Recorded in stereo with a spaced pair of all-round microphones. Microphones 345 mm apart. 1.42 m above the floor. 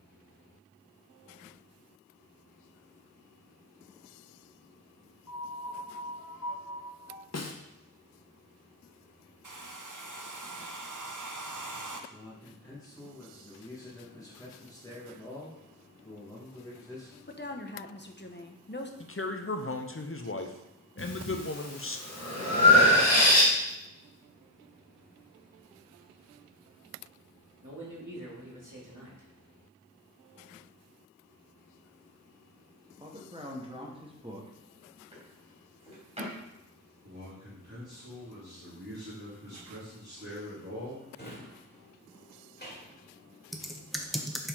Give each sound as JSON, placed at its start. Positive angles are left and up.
{"t": 5.3, "sound": "a piano", "side_deg": 65, "distance_m": 0.6}
{"t": 7.3, "sound": "a snare drum", "side_deg": 50, "distance_m": 0.7}
{"t": 9.4, "sound": "a hair dryer", "side_deg": -65, "distance_m": 0.6}
{"t": 12.1, "sound": "a man speaking", "side_deg": 10, "distance_m": 1.5}
{"t": 17.3, "sound": "a woman speaking", "side_deg": 35, "distance_m": 0.7}
{"t": 19.0, "sound": "a man speaking", "side_deg": 40, "distance_m": 0.7}
{"t": 21.0, "sound": "breathing", "side_deg": 55, "distance_m": 1.7}
{"t": 27.6, "sound": "a man speaking", "side_deg": -65, "distance_m": 2.5}
{"t": 33.0, "sound": "a man speaking", "side_deg": -15, "distance_m": 1.3}
{"t": 35.1, "sound": "a drawer", "side_deg": -20, "distance_m": 2.5}
{"t": 37.0, "sound": "a man speaking", "side_deg": -60, "distance_m": 3.5}
{"t": 41.1, "sound": "a drawer", "side_deg": 30, "distance_m": 1.6}
{"t": 43.5, "sound": "typing on a keyboard", "side_deg": 0, "distance_m": 0.6}